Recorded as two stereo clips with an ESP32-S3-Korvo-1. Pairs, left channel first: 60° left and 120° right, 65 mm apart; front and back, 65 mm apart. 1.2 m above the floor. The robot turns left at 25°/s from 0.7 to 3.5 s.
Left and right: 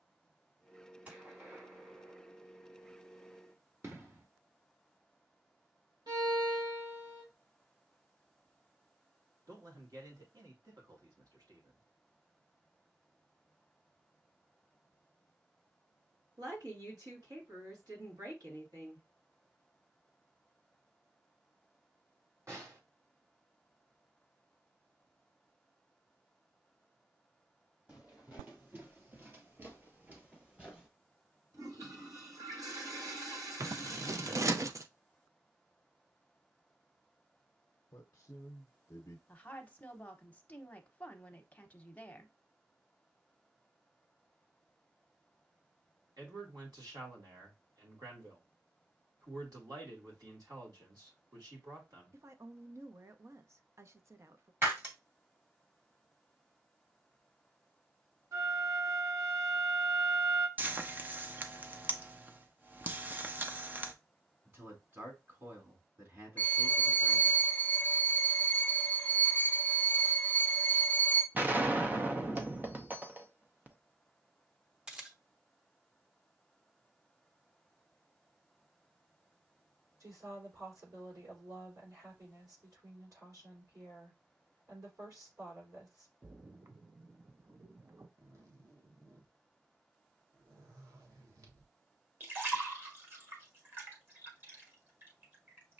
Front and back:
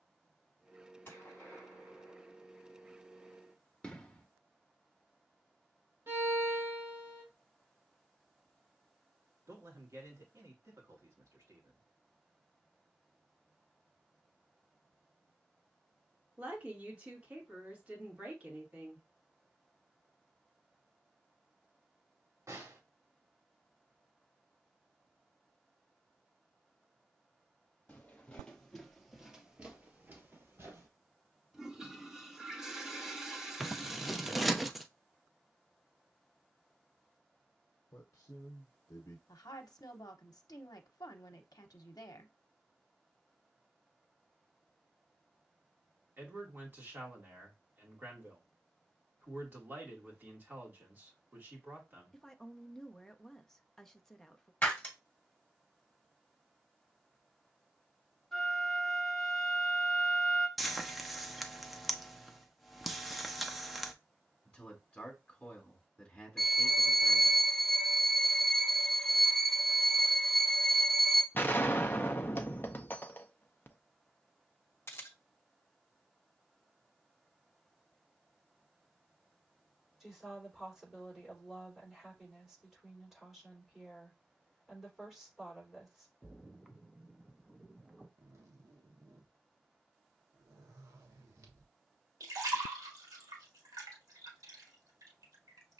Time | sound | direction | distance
1.1 | a gunshot | 50° right | 3.5 m
3.8 | an explosion | 70° right | 1.5 m
6.1 | a violin | 130° right | 1.6 m
9.5 | a man speaking | 140° right | 1.9 m
16.4 | a woman speaking | 110° right | 2.5 m
22.5 | a snare drum | 150° right | 2 m
27.9 | footsteps | 60° right | 2.0 m
31.5 | a toilet flushing | 100° right | 1.4 m
33.6 | scissors | 90° right | 0.5 m
37.9 | a man speaking | 30° left | 0.7 m
39.3 | a woman speaking | 5° right | 0.9 m
46.2 | a man speaking | 120° right | 2.5 m
52.1 | a woman speaking | 80° right | 0.7 m
54.6 | breaking glass | 65° right | 1.9 m
58.3 | a flute | 85° right | 1.3 m
60.6 | frying | 90° right | 0.6 m
64.5 | a man speaking | 70° right | 3 m
66.4 | a violin | 85° left | 0.6 m
71.3 | a gunshot | 55° right | 0.6 m
74.9 | a camera shutter | 45° right | 0.9 m
80.0 | a woman speaking | 90° right | 3.5 m
86.2 | a splash | 95° right | 0.6 m
88.2 | a zipper | 150° right | 1.3 m
92.2 | a splash | 175° right | 1.4 m